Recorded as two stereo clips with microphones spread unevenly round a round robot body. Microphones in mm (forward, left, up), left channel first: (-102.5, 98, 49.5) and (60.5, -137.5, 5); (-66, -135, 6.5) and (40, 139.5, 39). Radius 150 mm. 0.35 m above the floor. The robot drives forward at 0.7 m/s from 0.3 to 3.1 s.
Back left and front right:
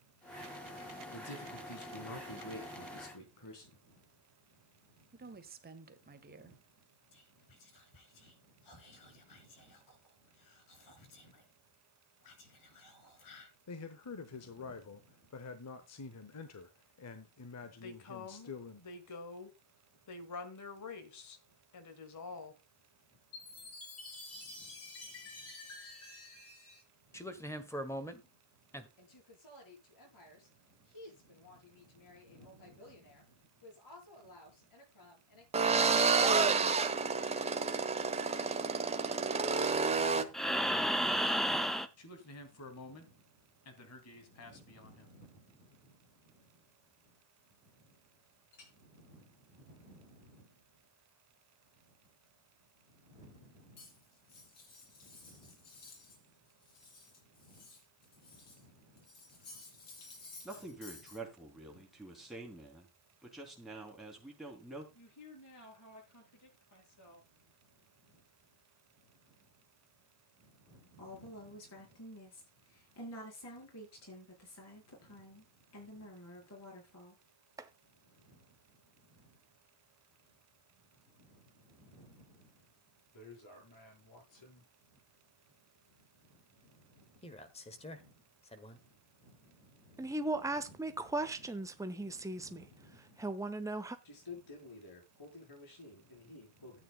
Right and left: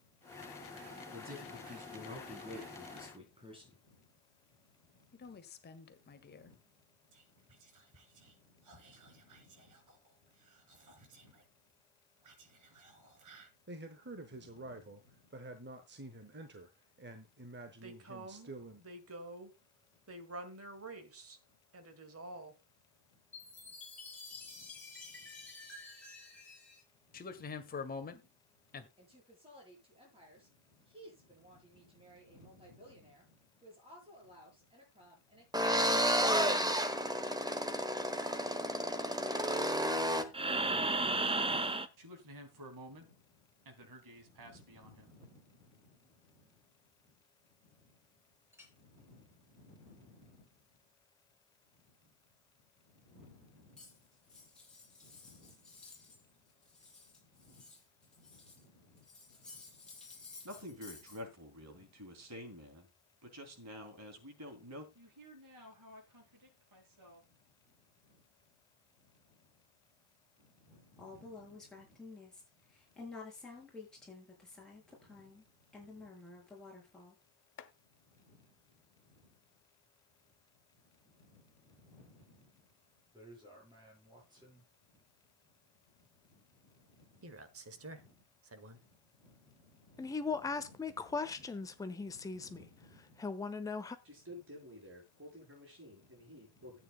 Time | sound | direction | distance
1.1 | a man speaking | 130° left | 3.5 m
5.1 | a woman speaking | 80° right | 1.7 m
7.1 | whispering | 95° left | 4.5 m
13.7 | a man speaking | 115° left | 1.1 m
17.8 | a woman speaking | 105° left | 2 m
23.3 | a chime | 165° left | 6 m
27.1 | a man speaking | 150° right | 1.7 m
29.0 | a woman speaking | 140° left | 9 m
35.5 | a drill | 10° right | 1.1 m
40.3 | breathing | 15° left | 0.7 m
42.0 | a man speaking | 85° left | 3 m
48.5 | a clink | 150° left | 5.5 m
53.8 | cutlery clinking | 160° left | 6 m
60.5 | a man speaking | 30° left | 3.5 m
65.0 | a woman speaking | 90° left | 6 m
71.0 | a woman speaking | 160° left | 7.5 m
77.6 | chopping | 120° right | 1.0 m
83.1 | a man speaking | 145° left | 9 m
87.2 | a man speaking | 55° left | 1.6 m
90.0 | a woman speaking | 75° right | 0.9 m
94.0 | a man speaking | 120° left | 8 m